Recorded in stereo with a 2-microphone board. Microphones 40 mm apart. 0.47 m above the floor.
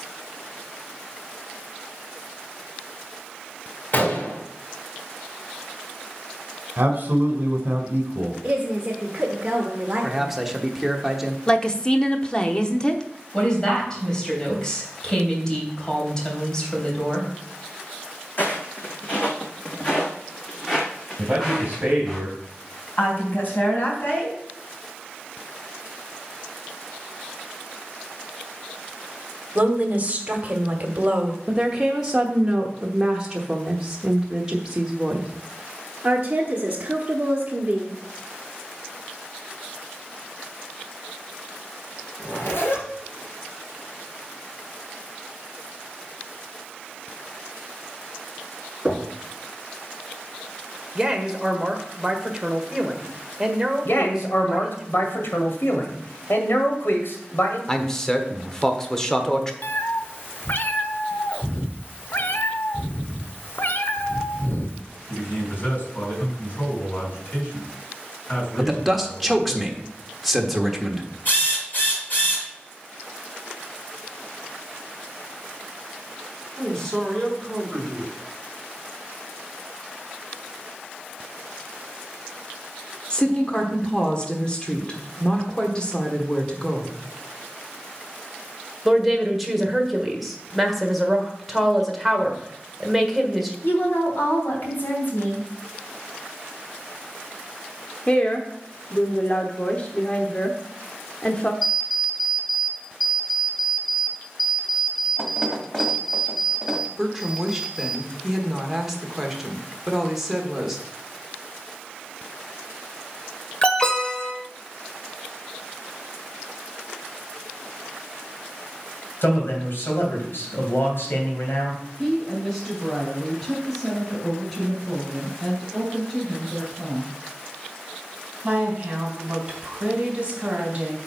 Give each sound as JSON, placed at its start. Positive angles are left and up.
{"t": 3.9, "sound": "a gunshot", "side_deg": 50, "distance_m": 1.5}
{"t": 6.8, "sound": "a man speaking", "side_deg": -50, "distance_m": 1.8}
{"t": 8.4, "sound": "a woman speaking", "side_deg": -25, "distance_m": 1.2}
{"t": 10.0, "sound": "a man speaking", "side_deg": -5, "distance_m": 1.0}
{"t": 11.5, "sound": "a woman speaking", "side_deg": 25, "distance_m": 0.8}
{"t": 13.3, "sound": "a woman speaking", "side_deg": 15, "distance_m": 3.0}
{"t": 18.4, "sound": "footsteps", "side_deg": 40, "distance_m": 1.8}
{"t": 21.2, "sound": "a man speaking", "side_deg": -40, "distance_m": 2.5}
{"t": 23.0, "sound": "a woman speaking", "side_deg": 50, "distance_m": 4.0}
{"t": 29.6, "sound": "a woman speaking", "side_deg": -40, "distance_m": 1.4}
{"t": 31.5, "sound": "a woman speaking", "side_deg": -10, "distance_m": 0.9}
{"t": 36.0, "sound": "a woman speaking", "side_deg": -30, "distance_m": 1.3}
{"t": 42.2, "sound": "a zipper", "side_deg": 55, "distance_m": 3.5}
{"t": 48.9, "sound": "knocking", "side_deg": -5, "distance_m": 3.5}
{"t": 51.0, "sound": "a man speaking", "side_deg": -15, "distance_m": 1.4}
{"t": 53.9, "sound": "a man speaking", "side_deg": 65, "distance_m": 1.7}
{"t": 57.7, "sound": "a man speaking", "side_deg": 15, "distance_m": 1.1}
{"t": 59.6, "sound": "a cat meowing", "side_deg": 60, "distance_m": 0.5}
{"t": 65.1, "sound": "a man speaking", "side_deg": 45, "distance_m": 4.5}
{"t": 68.6, "sound": "a man speaking", "side_deg": 0, "distance_m": 1.3}
{"t": 71.2, "sound": "a drill", "side_deg": 40, "distance_m": 4.5}
{"t": 76.6, "sound": "a man speaking", "side_deg": 5, "distance_m": 4.0}
{"t": 83.1, "sound": "a woman speaking", "side_deg": 25, "distance_m": 1.4}
{"t": 88.8, "sound": "a woman speaking", "side_deg": 0, "distance_m": 1.5}
{"t": 93.6, "sound": "a woman speaking", "side_deg": 55, "distance_m": 3.5}
{"t": 98.1, "sound": "a woman speaking", "side_deg": 30, "distance_m": 0.9}
{"t": 101.6, "sound": "an alarm clock", "side_deg": 10, "distance_m": 1.5}
{"t": 107.0, "sound": "a woman speaking", "side_deg": -5, "distance_m": 1.6}
{"t": 113.6, "sound": "an alarm", "side_deg": 30, "distance_m": 1.2}
{"t": 119.2, "sound": "a man speaking", "side_deg": 70, "distance_m": 3.0}
{"t": 122.0, "sound": "a woman speaking", "side_deg": 5, "distance_m": 3.5}
{"t": 128.4, "sound": "a woman speaking", "side_deg": -30, "distance_m": 3.5}